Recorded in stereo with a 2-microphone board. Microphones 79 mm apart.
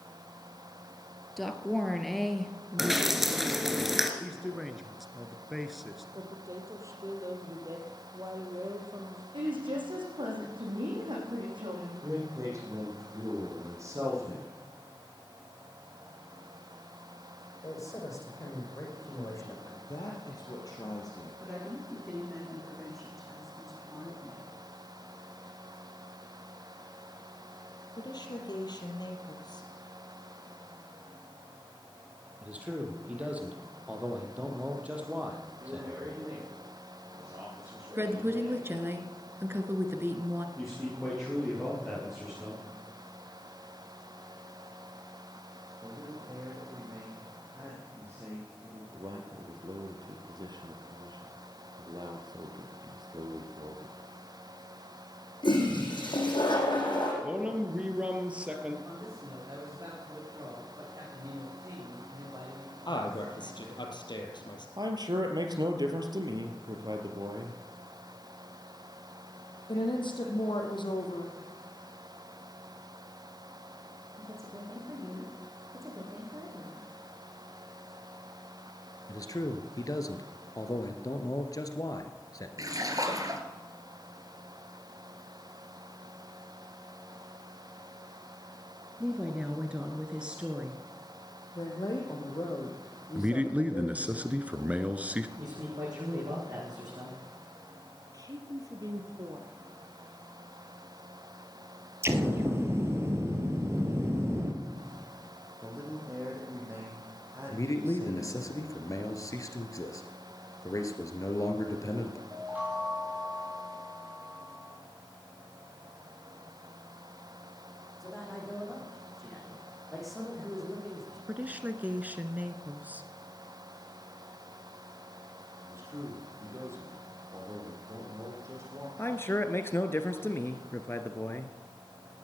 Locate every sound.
1.4 s a woman speaking: centre (ahead or behind), 1.9 m
2.8 s dripping: 5° right (ahead or behind), 2 m
4.2 s a man speaking: 5° right (ahead or behind), 1.5 m
6.2 s a woman speaking: 40° right (ahead or behind), 3 m
9.3 s a woman speaking: 75° right (ahead or behind), 7 m
12.0 s a man speaking: 35° right (ahead or behind), 5.5 m
17.6 s a man speaking: 40° left (ahead or behind), 6 m
19.8 s a man speaking: 45° left (ahead or behind), 3 m
21.4 s a woman speaking: centre (ahead or behind), 7 m
28.0 s a woman speaking: 55° left (ahead or behind), 3.5 m
32.4 s a man speaking: 15° right (ahead or behind), 3.5 m
35.6 s a man speaking: 35° right (ahead or behind), 6.5 m
38.0 s a woman speaking: 30° right (ahead or behind), 1.8 m
40.5 s a man speaking: centre (ahead or behind), 7.5 m
45.8 s a man speaking: 30° right (ahead or behind), 6 m
48.9 s a man speaking: 55° right (ahead or behind), 2.5 m
55.4 s a toilet flushing: 65° left (ahead or behind), 5 m
57.2 s a man speaking: 15° right (ahead or behind), 2.5 m
58.9 s a man speaking: 40° right (ahead or behind), 9.5 m
62.9 s a man speaking: 65° left (ahead or behind), 3 m
64.8 s a man speaking: 55° right (ahead or behind), 2.5 m
69.7 s a woman speaking: 70° left (ahead or behind), 3.5 m
74.2 s a woman speaking: 35° right (ahead or behind), 6.5 m
79.1 s a man speaking: 45° left (ahead or behind), 1.7 m
82.6 s a splash: 45° right (ahead or behind), 1.8 m
89.0 s a woman speaking: 10° right (ahead or behind), 1.5 m
91.5 s a woman speaking: 50° left (ahead or behind), 3 m
93.2 s a man speaking: 15° right (ahead or behind), 1.1 m
95.4 s a man speaking: 55° right (ahead or behind), 7.5 m
98.1 s a woman speaking: 45° right (ahead or behind), 2.5 m
102.0 s an explosion: 30° right (ahead or behind), 2 m
105.6 s a man speaking: 30° right (ahead or behind), 4.5 m
107.5 s a man speaking: 40° left (ahead or behind), 2.5 m
112.3 s a chime: 20° right (ahead or behind), 7 m
118.0 s a man speaking: centre (ahead or behind), 7 m
121.3 s a woman speaking: 20° right (ahead or behind), 1.1 m
125.6 s a man speaking: 30° right (ahead or behind), 4.5 m
129.0 s a man speaking: 30° left (ahead or behind), 1.4 m